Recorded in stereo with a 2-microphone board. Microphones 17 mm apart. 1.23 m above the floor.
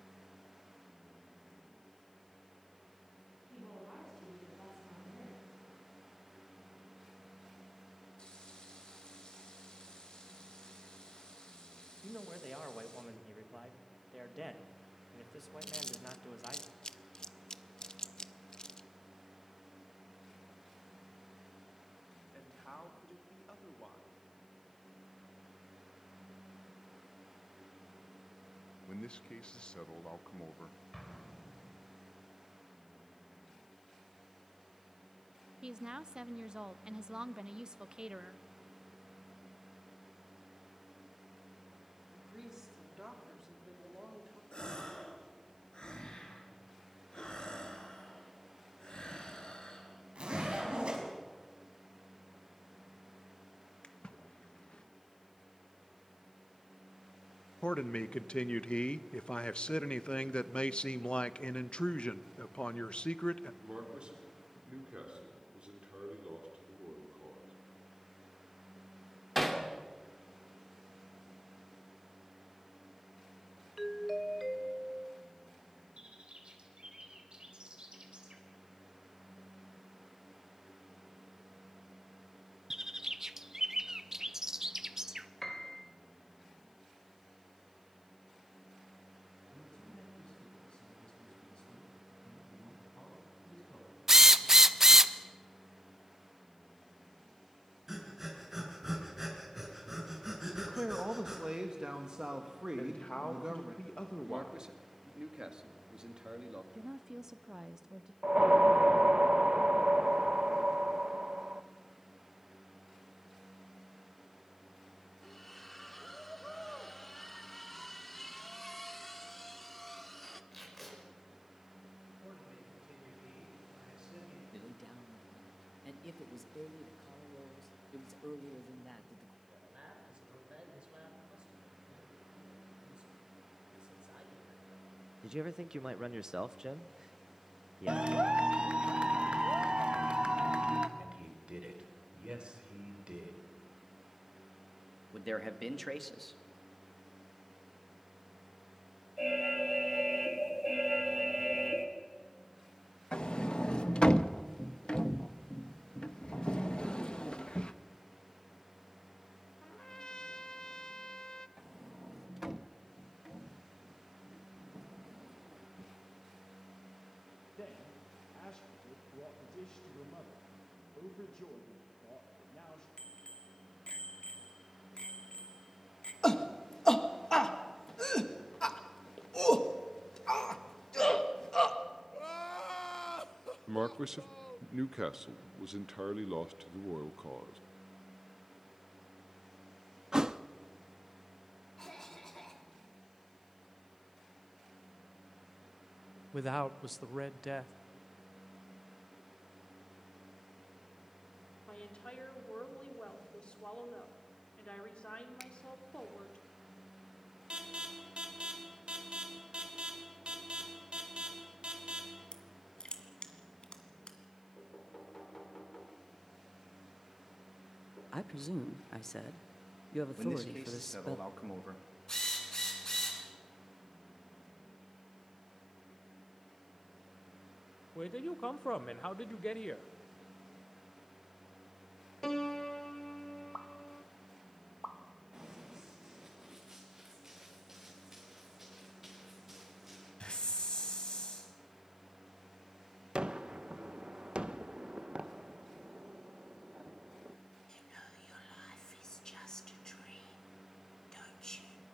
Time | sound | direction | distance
3.5 | a woman speaking | 15° left (ahead or behind) | 9 m
8.2 | frying | 60° left (ahead or behind) | 6.5 m
12.0 | a man speaking | 5° left (ahead or behind) | 1.9 m
15.6 | chewing | 50° left (ahead or behind) | 0.8 m
22.3 | a man speaking | 20° left (ahead or behind) | 2 m
28.9 | a man speaking | 65° left (ahead or behind) | 0.8 m
30.9 | an explosion | 15° left (ahead or behind) | 4.5 m
35.6 | a woman speaking | 45° right (ahead or behind) | 0.7 m
42.1 | a woman speaking | 25° right (ahead or behind) | 3.5 m
44.5 | a gasp | 60° left (ahead or behind) | 4.5 m
50.1 | a zipper | 85° right | 6.5 m
53.8 | a splash | 70° left (ahead or behind) | 1.3 m
57.6 | a man speaking | 80° left | 0.8 m
63.6 | a man speaking | 70° right (ahead or behind) | 3.5 m
69.3 | hammering | 10° left (ahead or behind) | 2.5 m
73.8 | a doorbell | 5° right (ahead or behind) | 1.2 m
76.0 | a bird | 65° right (ahead or behind) | 3.5 m
82.7 | a bird | 30° right (ahead or behind) | 0.8 m
85.4 | a piano | 20° left (ahead or behind) | 3.5 m
89.5 | a man speaking | 70° left (ahead or behind) | 9.5 m
94.1 | a drill | 25° right (ahead or behind) | 0.9 m
97.9 | breathing | 10° right (ahead or behind) | 5.5 m
100.5 | a man speaking | 50° right (ahead or behind) | 1.5 m
102.8 | a man speaking | 85° left | 1.4 m
104.2 | a man speaking | 50° right (ahead or behind) | 2 m
106.7 | a woman speaking | 30° right (ahead or behind) | 0.6 m
108.2 | a whoosh | 55° right (ahead or behind) | 0.9 m
115.2 | a splash | 10° left (ahead or behind) | 1.4 m
120.5 | tape being pulled | 10° left (ahead or behind) | 6 m
122.2 | a man speaking | 35° right (ahead or behind) | 7.5 m
124.5 | a man speaking | 10° left (ahead or behind) | 1.3 m
129.5 | a man speaking | 70° right (ahead or behind) | 4.5 m
135.2 | a man speaking | 40° right (ahead or behind) | 0.5 m
137.9 | a clap | 85° right | 1.5 m
141.0 | a man speaking | 80° right | 4 m
145.1 | a man speaking | 10° left (ahead or behind) | 1.4 m
149.2 | an alarm | 5° right (ahead or behind) | 2.5 m
153.1 | a sliding door | 65° left (ahead or behind) | 0.8 m
159.6 | a trumpet | 45° left (ahead or behind) | 1.0 m
161.6 | a sliding door | 10° right (ahead or behind) | 0.9 m
167.6 | a man speaking | 40° left (ahead or behind) | 1.8 m
173.0 | a bicycle bell | 60° left (ahead or behind) | 2 m
176.2 | a shout | 35° left (ahead or behind) | 1.5 m
182.1 | crying | 25° left (ahead or behind) | 0.8 m
183.7 | a man speaking | 25° right (ahead or behind) | 0.6 m
190.1 | a thud | 35° right (ahead or behind) | 0.7 m
191.8 | a cough | 25° left (ahead or behind) | 3.5 m
196.3 | a man speaking | centre (ahead or behind) | 0.6 m
201.7 | a woman speaking | 85° left | 2.5 m
205.4 | a finger snap | 10° left (ahead or behind) | 1.1 m
207.5 | an alarm | 75° right (ahead or behind) | 4.5 m
212.3 | crushing | 60° left (ahead or behind) | 2 m
214.6 | knocking | 20° left (ahead or behind) | 4 m
218.1 | a man speaking | 20° left (ahead or behind) | 0.7 m
220.2 | a man speaking | 5° left (ahead or behind) | 2.0 m
222.1 | a drill | 40° left (ahead or behind) | 8.5 m
227.9 | a man speaking | 45° left (ahead or behind) | 0.8 m
232.2 | a piano | 25° left (ahead or behind) | 0.6 m
233.5 | a pop | 30° left (ahead or behind) | 1.8 m
235.3 | running footsteps | 40° right (ahead or behind) | 6.5 m
240.2 | a hiss | 65° left (ahead or behind) | 4 m
243.2 | a gunshot | 85° right | 0.9 m
247.7 | whispering | 40° left (ahead or behind) | 2 m